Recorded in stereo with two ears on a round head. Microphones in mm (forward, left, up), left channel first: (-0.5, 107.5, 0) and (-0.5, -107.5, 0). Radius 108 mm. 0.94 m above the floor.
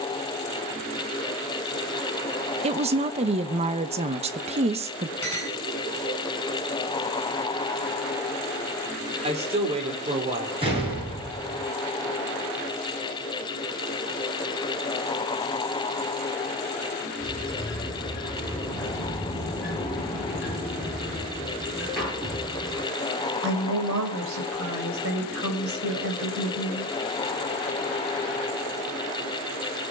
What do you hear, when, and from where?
2.6 s a woman speaking: 25° right (ahead or behind), 1.0 m
5.2 s a clink: 10° left (ahead or behind), 6.5 m
9.2 s a man speaking: 25° right (ahead or behind), 3.5 m
10.6 s an explosion: 25° right (ahead or behind), 9.5 m
17.2 s a sliding door: centre (ahead or behind), 8 m
23.4 s a woman speaking: 55° right (ahead or behind), 4 m